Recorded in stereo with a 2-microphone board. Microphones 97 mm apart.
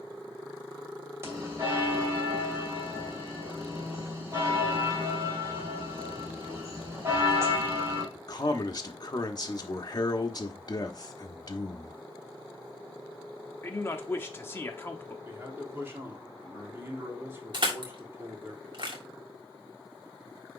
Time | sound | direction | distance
1.2 | a bell | 30° right (ahead or behind) | 2.5 m
8.2 | a man speaking | 40° left (ahead or behind) | 1.0 m
13.6 | a man speaking | 25° left (ahead or behind) | 1.1 m
15.2 | a man speaking | 25° right (ahead or behind) | 1.8 m
17.5 | crushing | 55° right (ahead or behind) | 1.7 m